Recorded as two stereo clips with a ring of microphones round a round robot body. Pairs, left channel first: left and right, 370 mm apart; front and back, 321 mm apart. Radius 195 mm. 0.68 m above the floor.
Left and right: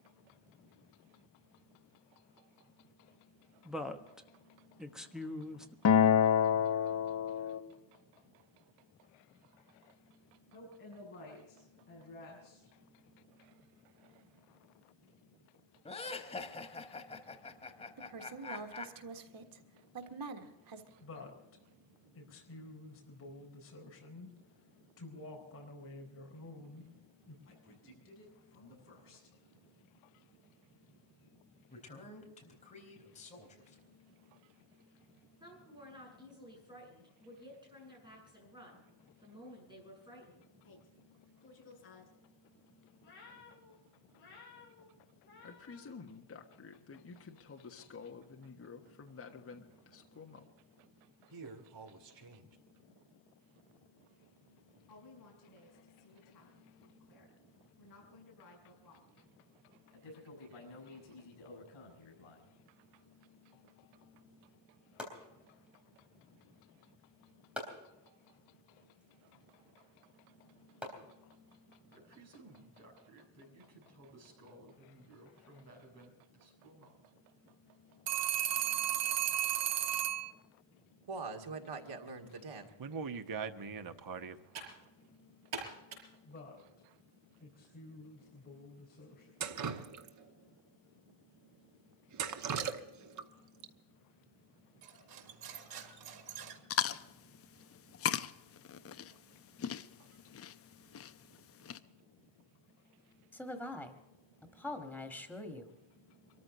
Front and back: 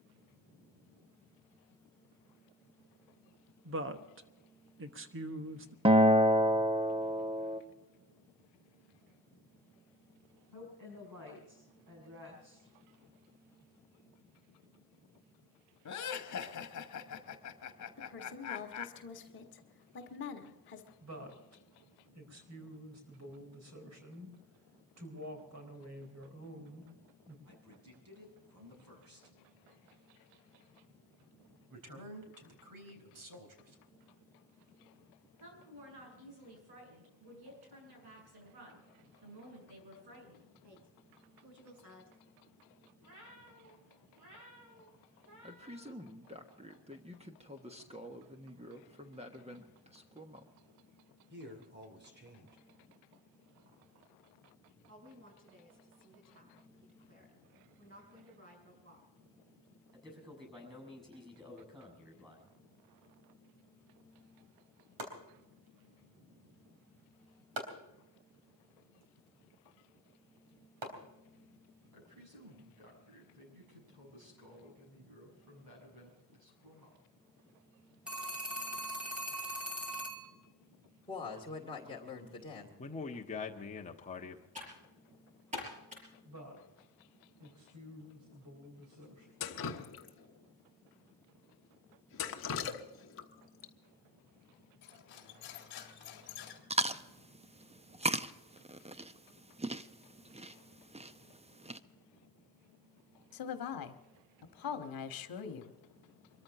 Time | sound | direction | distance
3.6 | a woman speaking | straight behind | 1.2 m
5.8 | a guitar | 115° left | 1.1 m
10.5 | a woman speaking | 155° left | 6.5 m
15.8 | laughter | 15° left | 1.5 m
18.0 | a woman speaking | 60° right | 1.7 m
21.0 | a woman speaking | 145° left | 4.5 m
27.4 | a man speaking | 145° left | 8 m
31.7 | a man speaking | 160° left | 4 m
35.4 | a woman speaking | 170° right | 7.5 m
40.6 | a woman speaking | 150° left | 7 m
43.0 | a cat meowing | 150° left | 8.5 m
45.4 | a man speaking | 120° left | 1.4 m
51.3 | a man speaking | 120° right | 2.5 m
54.9 | a woman speaking | 130° left | 5.5 m
59.9 | a man speaking | 105° left | 7 m
65.0 | chopping | 175° right | 3.5 m
71.9 | a man speaking | 140° right | 6.5 m
78.1 | a phone ringing | 95° right | 1.1 m
81.1 | a woman speaking | 75° right | 2 m
82.8 | a man speaking | 65° right | 1.1 m
84.5 | typing on a keyboard | 105° right | 5.5 m
86.2 | a woman speaking | 155° left | 3.5 m
89.4 | dripping | 50° right | 1.0 m
94.8 | cutlery clinking | 60° right | 2.0 m
96.7 | chewing | 115° left | 0.7 m
103.3 | a woman speaking | straight ahead | 1.4 m